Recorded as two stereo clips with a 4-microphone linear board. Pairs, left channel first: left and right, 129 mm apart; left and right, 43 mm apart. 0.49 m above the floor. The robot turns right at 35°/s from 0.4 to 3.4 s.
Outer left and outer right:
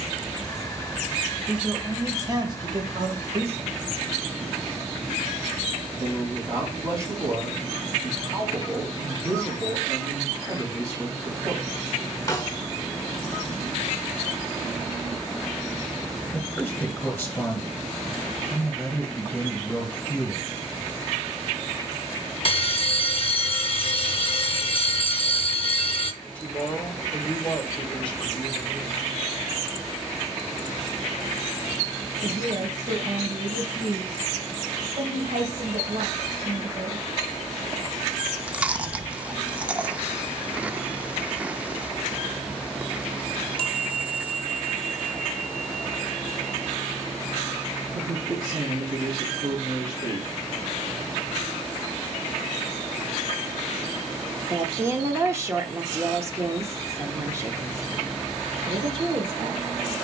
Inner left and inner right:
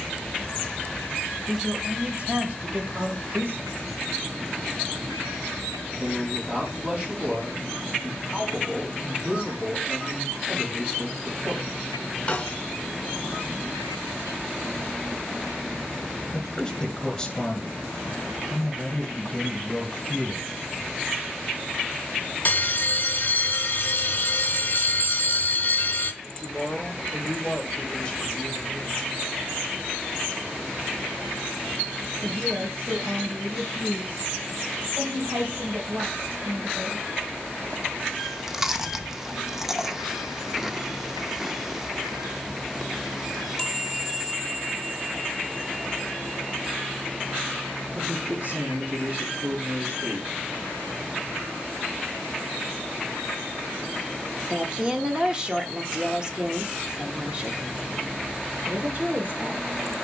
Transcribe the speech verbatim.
It's your only chance to get out of prison. And without flesh and blood, the palpable, visible, and incredibly swift proportions. At first they corresponded, and the letters began to grow clear. Tomorrow, a new life begins for you and me. If you are so angry with me, only hasten that light in the earth. As we fix in into this extraordinary state. Fetchy and Miller short, musty yellow skin, said Marcia. He's a curious guy.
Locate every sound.
1.5 s a man speaking: 175° right, 2.5 m; by 3.8 s 105° right, 2.5 m
6.0 s a man speaking: 25° right (ahead or behind), 3.5 m
12.3 s a snare drum: 25° left (ahead or behind), 1.5 m
16.3 s a man speaking: 15° left (ahead or behind), 2.5 m
22.4 s a bell: 45° left (ahead or behind), 0.8 m
26.2 s a woman speaking: 10° left (ahead or behind), 1.7 m
32.2 s a woman speaking: 60° right (ahead or behind), 2.5 m
38.2 s chewing: 10° right (ahead or behind), 0.5 m
43.3 s a chime: 10° left (ahead or behind), 1.5 m
47.9 s a man speaking: 35° right (ahead or behind), 4 m
54.5 s a woman speaking: 20° right (ahead or behind), 1.0 m
58.7 s a woman speaking: 45° right (ahead or behind), 1.7 m